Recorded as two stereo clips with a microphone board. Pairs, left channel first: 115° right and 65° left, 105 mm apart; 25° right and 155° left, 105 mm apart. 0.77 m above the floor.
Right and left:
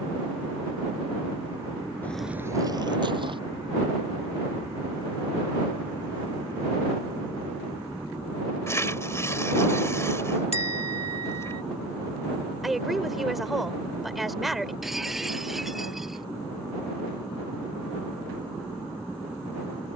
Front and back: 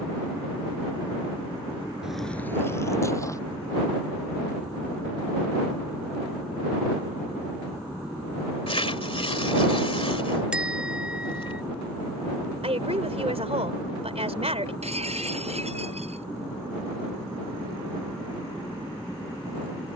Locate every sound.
2.0 s footsteps: 135° right; by 3.4 s 35° left
8.7 s tearing paper: 50° right
10.5 s a bell: 125° right
12.6 s a woman speaking: 155° left
14.8 s breaking glass: 155° left